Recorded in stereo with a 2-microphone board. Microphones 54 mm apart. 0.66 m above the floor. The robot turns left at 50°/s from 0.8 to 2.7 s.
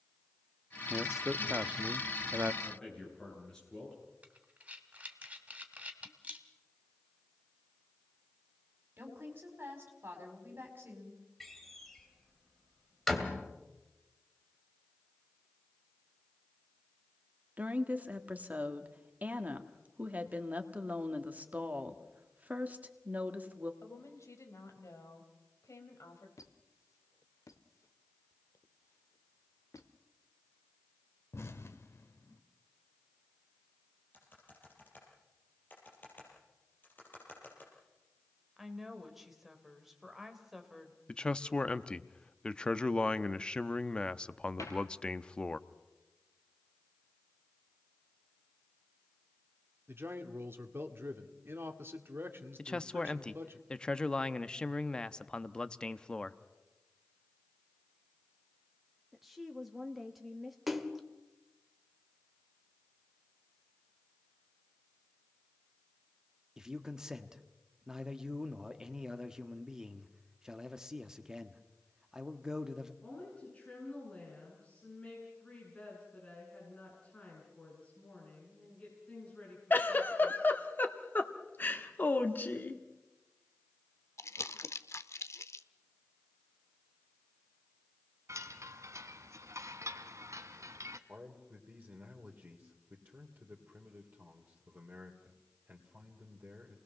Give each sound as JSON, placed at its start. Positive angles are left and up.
{"t": 0.9, "sound": "a man speaking", "azimuth_deg": -5, "distance_m": 0.7}
{"t": 2.6, "sound": "a man speaking", "side_deg": 10, "distance_m": 9.5}
{"t": 4.2, "sound": "breathing", "side_deg": -25, "distance_m": 1.7}
{"t": 9.0, "sound": "a woman speaking", "side_deg": -40, "distance_m": 4.5}
{"t": 11.4, "sound": "a door slam", "side_deg": 5, "distance_m": 2.5}
{"t": 17.6, "sound": "a woman speaking", "side_deg": -30, "distance_m": 1.6}
{"t": 23.8, "sound": "a woman speaking", "side_deg": 65, "distance_m": 4.0}
{"t": 26.4, "sound": "a squeak", "side_deg": 80, "distance_m": 1.1}
{"t": 31.3, "sound": "an explosion", "side_deg": 55, "distance_m": 1.2}
{"t": 34.1, "sound": "typing on a keyboard", "side_deg": 35, "distance_m": 7.0}
{"t": 38.6, "sound": "a woman speaking", "side_deg": -5, "distance_m": 2.5}
{"t": 41.1, "sound": "a man speaking", "side_deg": 15, "distance_m": 0.7}
{"t": 44.6, "sound": "a cupboard door", "side_deg": 80, "distance_m": 5.0}
{"t": 49.9, "sound": "a man speaking", "side_deg": -45, "distance_m": 1.7}
{"t": 52.6, "sound": "a man speaking", "side_deg": 15, "distance_m": 0.8}
{"t": 59.1, "sound": "a woman speaking", "side_deg": -5, "distance_m": 1.2}
{"t": 60.7, "sound": "a splash", "side_deg": -5, "distance_m": 1.5}
{"t": 66.6, "sound": "a man speaking", "side_deg": -10, "distance_m": 1.1}
{"t": 73.0, "sound": "a woman speaking", "side_deg": 25, "distance_m": 6.5}
{"t": 79.7, "sound": "a giggle", "side_deg": 35, "distance_m": 1.4}
{"t": 84.2, "sound": "crumpling", "side_deg": 60, "distance_m": 0.6}
{"t": 88.3, "sound": "a chime", "side_deg": -65, "distance_m": 1.0}
{"t": 91.1, "sound": "a man speaking", "side_deg": -35, "distance_m": 2.0}